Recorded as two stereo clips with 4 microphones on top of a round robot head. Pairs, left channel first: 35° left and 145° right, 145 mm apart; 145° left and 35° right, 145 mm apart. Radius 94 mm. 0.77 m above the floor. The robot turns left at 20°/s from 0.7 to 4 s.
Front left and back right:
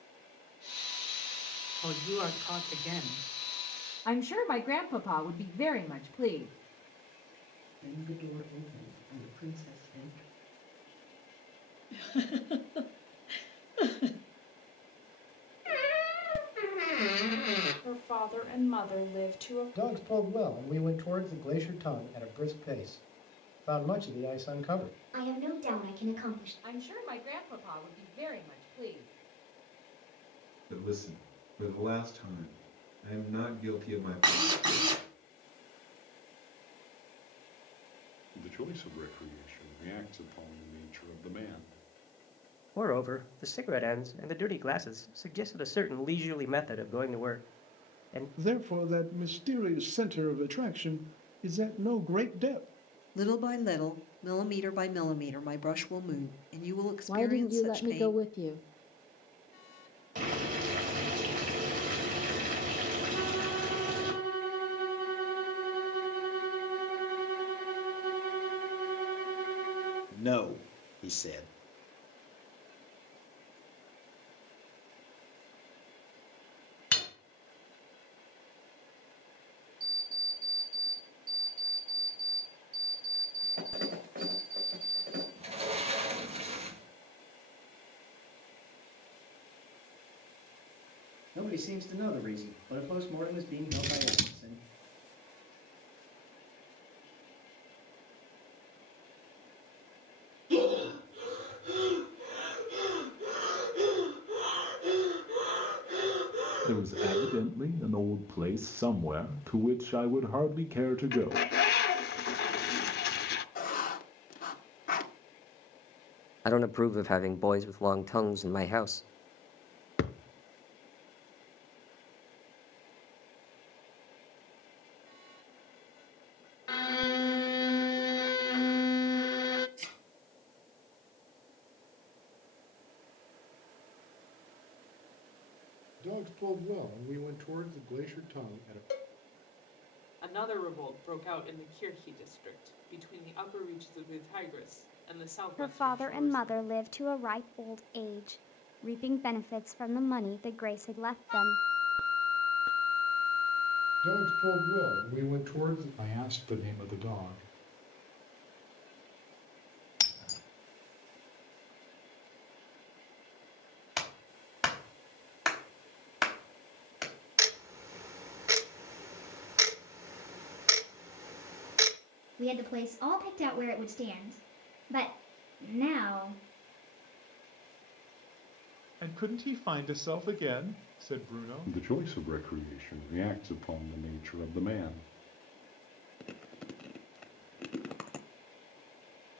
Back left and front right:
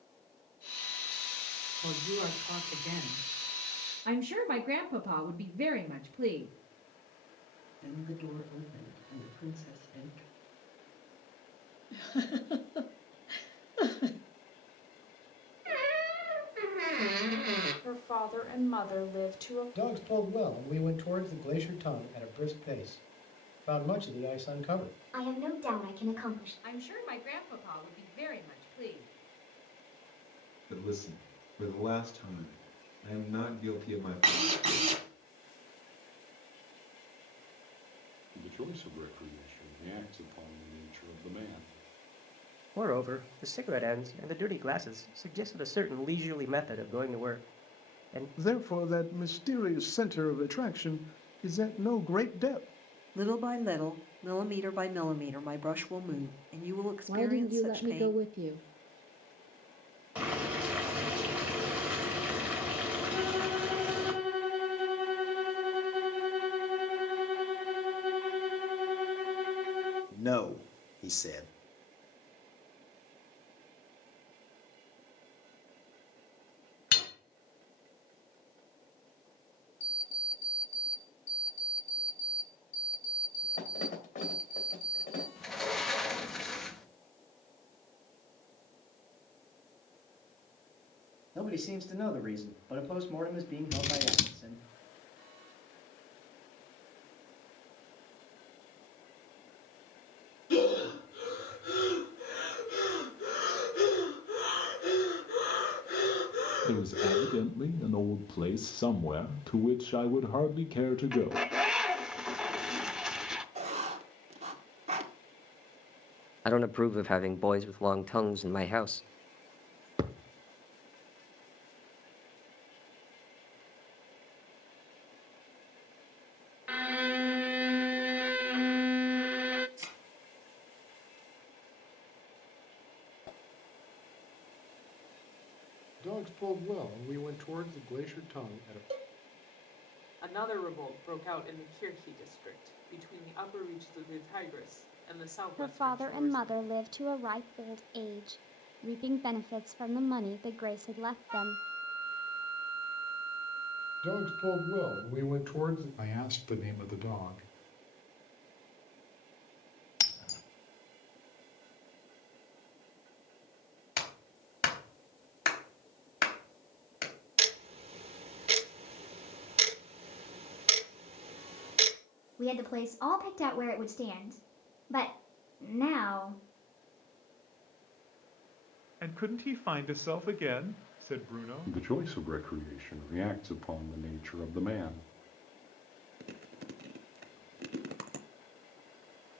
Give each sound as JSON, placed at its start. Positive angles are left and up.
{"t": 1.8, "sound": "a man speaking", "azimuth_deg": -40, "distance_m": 2.5}
{"t": 4.0, "sound": "a woman speaking", "azimuth_deg": -35, "distance_m": 1.6}
{"t": 7.8, "sound": "a woman speaking", "azimuth_deg": -170, "distance_m": 5.5}
{"t": 11.9, "sound": "a giggle", "azimuth_deg": 80, "distance_m": 1.2}
{"t": 15.7, "sound": "a squeak", "azimuth_deg": -5, "distance_m": 1.6}
{"t": 17.8, "sound": "a woman speaking", "azimuth_deg": 85, "distance_m": 2.5}
{"t": 19.8, "sound": "a man speaking", "azimuth_deg": 105, "distance_m": 3.5}
{"t": 25.1, "sound": "a woman speaking", "azimuth_deg": -110, "distance_m": 4.0}
{"t": 26.6, "sound": "a woman speaking", "azimuth_deg": 150, "distance_m": 3.0}
{"t": 30.7, "sound": "a man speaking", "azimuth_deg": -170, "distance_m": 5.0}
{"t": 34.2, "sound": "a drill", "azimuth_deg": -85, "distance_m": 2.5}
{"t": 38.4, "sound": "a man speaking", "azimuth_deg": 15, "distance_m": 2.0}
{"t": 42.8, "sound": "a man speaking", "azimuth_deg": 0, "distance_m": 1.0}
{"t": 48.4, "sound": "a man speaking", "azimuth_deg": -150, "distance_m": 1.2}
{"t": 53.1, "sound": "a woman speaking", "azimuth_deg": 45, "distance_m": 1.1}
{"t": 57.1, "sound": "a woman speaking", "azimuth_deg": -30, "distance_m": 0.7}
{"t": 60.1, "sound": "boiling", "azimuth_deg": -115, "distance_m": 3.5}
{"t": 63.1, "sound": "a violin", "azimuth_deg": -120, "distance_m": 3.0}
{"t": 70.1, "sound": "a man speaking", "azimuth_deg": 80, "distance_m": 1.4}
{"t": 76.9, "sound": "hammering", "azimuth_deg": 115, "distance_m": 5.0}
{"t": 79.8, "sound": "an alarm clock", "azimuth_deg": -175, "distance_m": 2.5}
{"t": 85.4, "sound": "a sliding door", "azimuth_deg": -125, "distance_m": 1.5}
{"t": 91.3, "sound": "a man speaking", "azimuth_deg": -125, "distance_m": 4.5}
{"t": 93.7, "sound": "scissors", "azimuth_deg": -175, "distance_m": 1.4}
{"t": 100.5, "sound": "breathing", "azimuth_deg": 170, "distance_m": 5.5}
{"t": 106.7, "sound": "a man speaking", "azimuth_deg": 155, "distance_m": 1.2}
{"t": 111.1, "sound": "a bird", "azimuth_deg": 50, "distance_m": 0.6}
{"t": 113.5, "sound": "writing", "azimuth_deg": 10, "distance_m": 1.7}
{"t": 116.5, "sound": "a man speaking", "azimuth_deg": 75, "distance_m": 0.5}
{"t": 120.0, "sound": "a thud", "azimuth_deg": 30, "distance_m": 0.5}
{"t": 126.7, "sound": "a violin", "azimuth_deg": 35, "distance_m": 0.7}
{"t": 129.8, "sound": "a thud", "azimuth_deg": -105, "distance_m": 4.5}
{"t": 136.0, "sound": "a man speaking", "azimuth_deg": -125, "distance_m": 1.9}
{"t": 138.9, "sound": "a cowbell", "azimuth_deg": 20, "distance_m": 1.0}
{"t": 140.2, "sound": "a woman speaking", "azimuth_deg": 85, "distance_m": 2.5}
{"t": 145.6, "sound": "a woman speaking", "azimuth_deg": -20, "distance_m": 0.6}
{"t": 151.3, "sound": "a flute", "azimuth_deg": 40, "distance_m": 0.7}
{"t": 154.0, "sound": "a man speaking", "azimuth_deg": -135, "distance_m": 4.0}
{"t": 156.0, "sound": "a man speaking", "azimuth_deg": 165, "distance_m": 2.5}
{"t": 160.0, "sound": "breaking glass", "azimuth_deg": 90, "distance_m": 0.6}
{"t": 164.0, "sound": "a clap", "azimuth_deg": 125, "distance_m": 4.5}
{"t": 167.4, "sound": "ticking", "azimuth_deg": -80, "distance_m": 0.5}
{"t": 172.4, "sound": "a woman speaking", "azimuth_deg": -145, "distance_m": 1.4}
{"t": 179.0, "sound": "a man speaking", "azimuth_deg": -105, "distance_m": 1.0}
{"t": 181.7, "sound": "a man speaking", "azimuth_deg": 60, "distance_m": 1.2}
{"t": 186.2, "sound": "chewing", "azimuth_deg": -50, "distance_m": 0.8}